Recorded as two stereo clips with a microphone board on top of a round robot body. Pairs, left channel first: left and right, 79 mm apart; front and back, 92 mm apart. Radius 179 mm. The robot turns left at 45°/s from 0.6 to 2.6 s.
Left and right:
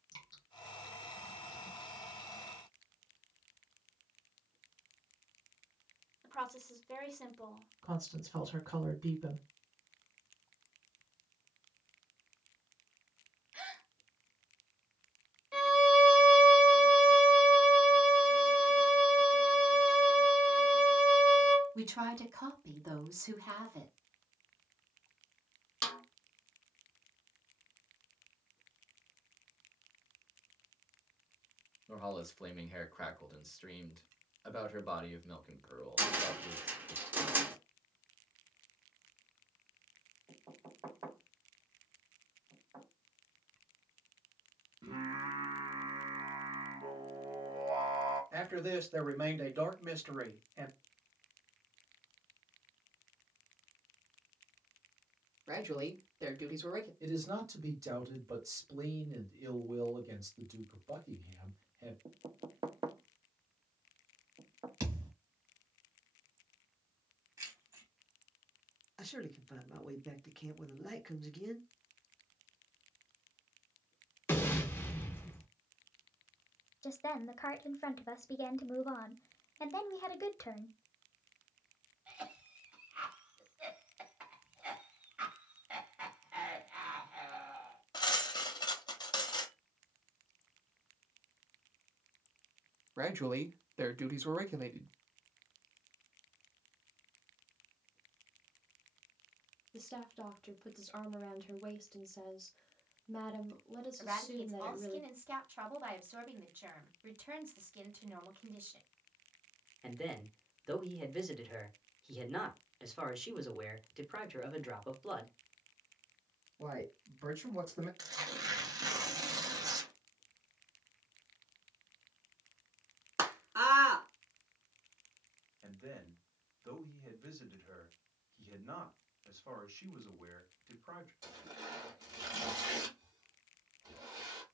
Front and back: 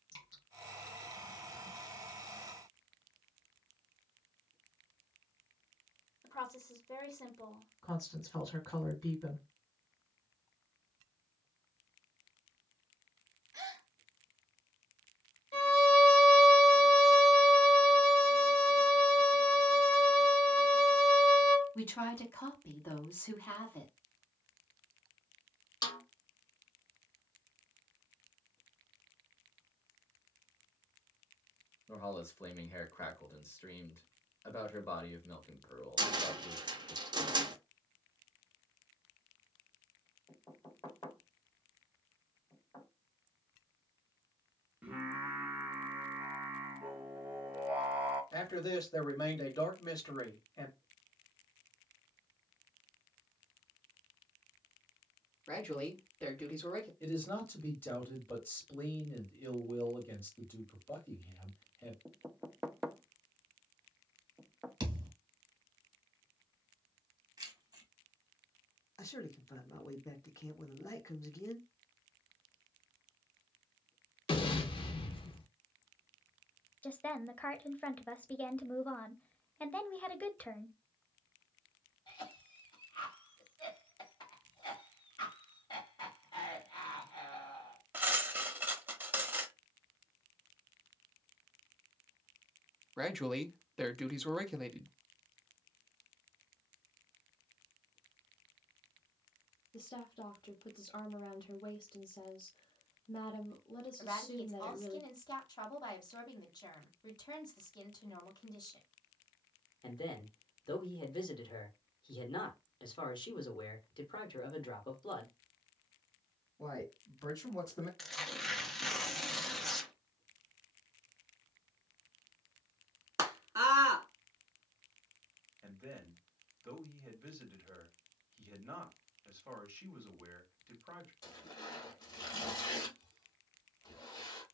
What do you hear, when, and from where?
0.1 s dripping: 50° left, 0.6 m
6.2 s a woman speaking: straight ahead, 1.4 m
7.8 s a woman speaking: 50° right, 1.8 m
13.5 s a gasp: 155° right, 0.8 m
15.5 s a violin: 10° right, 0.7 m
21.8 s a woman speaking: 55° right, 1.5 m
25.8 s a snare drum: 10° left, 1.2 m
31.9 s a man speaking: 10° left, 1.3 m
36.0 s a cupboard door: 155° right, 0.7 m
40.3 s knocking: 50° right, 1.6 m
44.8 s singing: 105° right, 1.0 m
48.3 s a man speaking: 40° right, 1.5 m
55.5 s a man speaking: 70° right, 1.8 m
57.0 s a man speaking: 60° right, 1.8 m
62.0 s knocking: 95° right, 0.5 m
64.8 s a thud: 135° right, 1.0 m
67.4 s keys jangling: 135° right, 1.2 m
69.0 s a man speaking: straight ahead, 1.0 m
74.3 s an explosion: 25° left, 0.5 m
76.8 s a woman speaking: 65° left, 0.8 m
82.1 s a cough: 20° right, 1.4 m
87.9 s cutlery clinking: 115° left, 0.7 m
93.0 s a man speaking: 95° right, 0.7 m
99.7 s a woman speaking: 5° left, 1.0 m
104.0 s a woman speaking: 30° right, 1.5 m
109.8 s a man speaking: 5° right, 1.2 m
116.6 s a man speaking: 45° right, 1.9 m
118.0 s tearing paper: 85° right, 0.8 m
123.2 s a scream: 135° right, 1.7 m
125.6 s a man speaking: 120° right, 1.6 m
131.2 s tearing paper: 50° right, 1.1 m